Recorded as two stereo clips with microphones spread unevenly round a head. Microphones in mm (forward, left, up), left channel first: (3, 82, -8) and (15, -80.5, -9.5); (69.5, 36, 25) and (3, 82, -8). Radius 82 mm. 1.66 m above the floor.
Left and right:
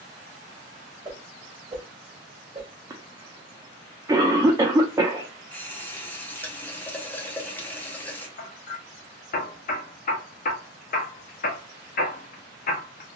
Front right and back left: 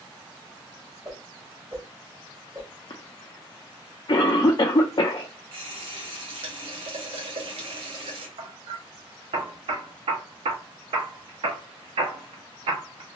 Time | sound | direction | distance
1.1 | a whoosh | 145° right | 1.4 m
2.9 | a cough | 15° right | 0.5 m
5.5 | a running tap | 165° left | 0.7 m
8.4 | hammering | 135° left | 0.7 m